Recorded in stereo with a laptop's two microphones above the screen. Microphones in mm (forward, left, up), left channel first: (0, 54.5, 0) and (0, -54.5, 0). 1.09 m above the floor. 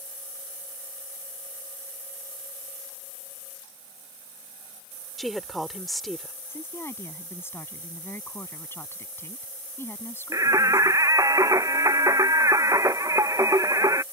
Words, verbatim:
She had called him Stephen. Since the idea had been started in the very quarter which ought to dictate, he had no scruples.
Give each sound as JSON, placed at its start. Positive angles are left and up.
{"t": 5.2, "sound": "a woman speaking", "side_deg": 0}
{"t": 6.5, "sound": "a woman speaking", "side_deg": 20}
{"t": 10.3, "sound": "singing", "side_deg": -30}